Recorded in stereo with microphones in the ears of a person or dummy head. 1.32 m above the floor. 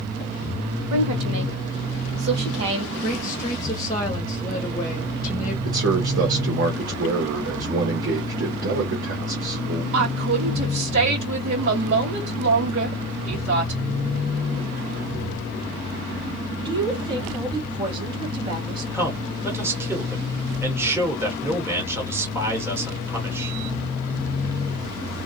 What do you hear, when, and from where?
0.9 s a woman speaking: 75° right (ahead or behind), 1.3 m
3.0 s a woman speaking: 20° left (ahead or behind), 0.8 m
5.7 s a man speaking: 75° right (ahead or behind), 1.1 m
9.9 s a woman speaking: 80° right, 1.5 m
16.6 s a woman speaking: 25° right (ahead or behind), 1.4 m
18.9 s a man speaking: 10° right (ahead or behind), 1.3 m